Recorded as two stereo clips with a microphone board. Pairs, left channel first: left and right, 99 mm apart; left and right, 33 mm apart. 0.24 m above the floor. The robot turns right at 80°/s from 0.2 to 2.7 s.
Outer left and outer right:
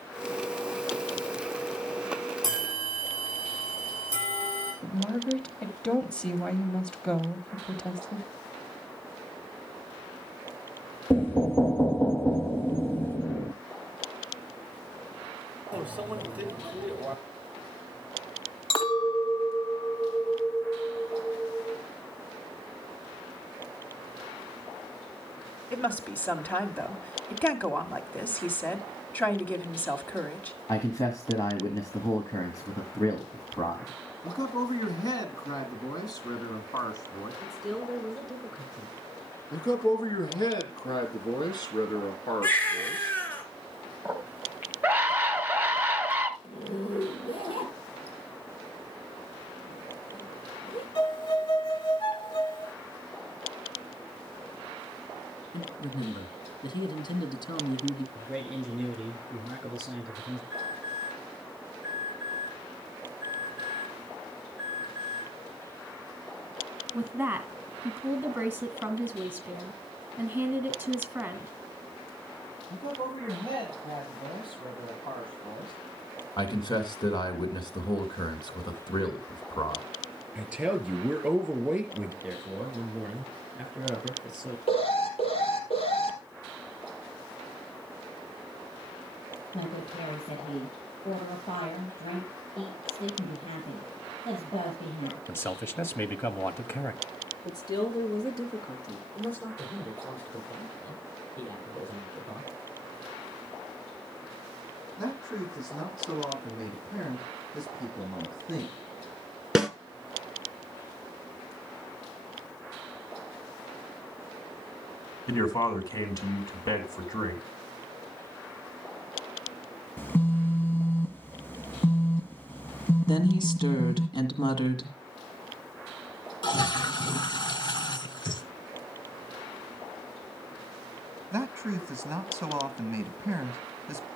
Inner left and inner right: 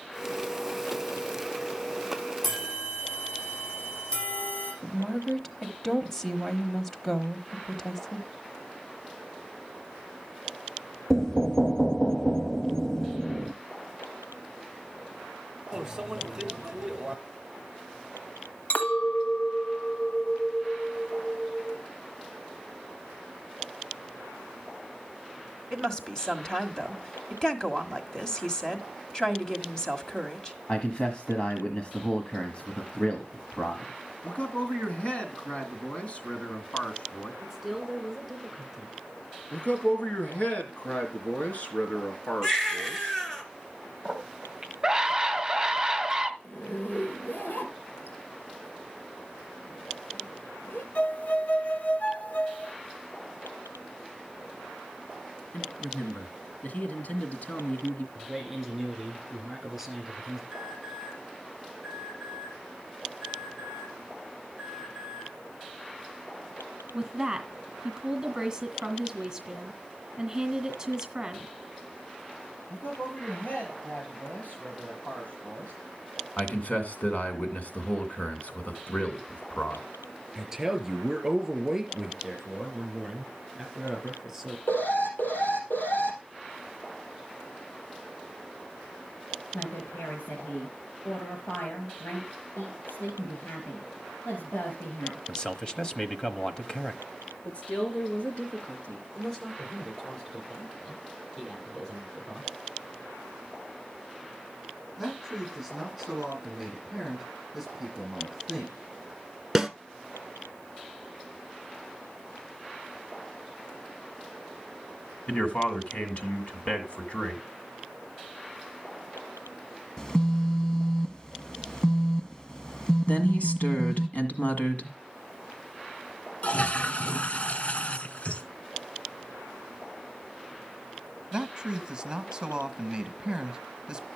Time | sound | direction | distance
2.4 | a bell | centre (ahead or behind) | 7.5 m
4.8 | a woman speaking | 10° left (ahead or behind) | 0.9 m
11.1 | knocking | 15° left (ahead or behind) | 0.7 m
15.7 | a microwave | 15° right (ahead or behind) | 1.2 m
18.7 | a clink | 55° left (ahead or behind) | 1.6 m
25.7 | a woman speaking | 20° left (ahead or behind) | 1.6 m
30.7 | a man speaking | 35° left (ahead or behind) | 1.6 m
34.2 | a man speaking | 40° left (ahead or behind) | 2.5 m
37.4 | a woman speaking | centre (ahead or behind) | 2 m
39.5 | a man speaking | 50° left (ahead or behind) | 3.5 m
42.4 | a baby crying | 15° left (ahead or behind) | 3 m
44.0 | a scream | 20° right (ahead or behind) | 1.7 m
46.4 | a zipper | 70° left (ahead or behind) | 2.5 m
51.0 | a violin | 50° left (ahead or behind) | 0.6 m
55.5 | a man speaking | 50° left (ahead or behind) | 2.5 m
58.1 | a man speaking | 5° right (ahead or behind) | 8.5 m
60.5 | an alarm | 10° left (ahead or behind) | 9 m
66.9 | a woman speaking | 20° right (ahead or behind) | 2.0 m
72.7 | a man speaking | 50° left (ahead or behind) | 7 m
76.4 | a man speaking | 50° left (ahead or behind) | 2 m
80.3 | a man speaking | 10° right (ahead or behind) | 4 m
82.2 | a man speaking | 5° right (ahead or behind) | 6 m
84.7 | an alarm | 85° left | 4.5 m
89.5 | a woman speaking | 70° left (ahead or behind) | 3.5 m
95.3 | a man speaking | 25° left (ahead or behind) | 1.0 m
97.5 | a woman speaking | 45° left (ahead or behind) | 3.5 m
99.2 | a man speaking | 20° left (ahead or behind) | 8 m
105.0 | a man speaking | centre (ahead or behind) | 8.5 m
109.5 | a snare drum | 5° right (ahead or behind) | 1.1 m
115.3 | a man speaking | 40° left (ahead or behind) | 2.0 m
120.0 | a phone buzzing | 20° left (ahead or behind) | 0.6 m
123.1 | a woman speaking | 50° left (ahead or behind) | 1.8 m
126.4 | a toilet flushing | 50° left (ahead or behind) | 0.6 m
131.3 | a man speaking | 25° right (ahead or behind) | 1.3 m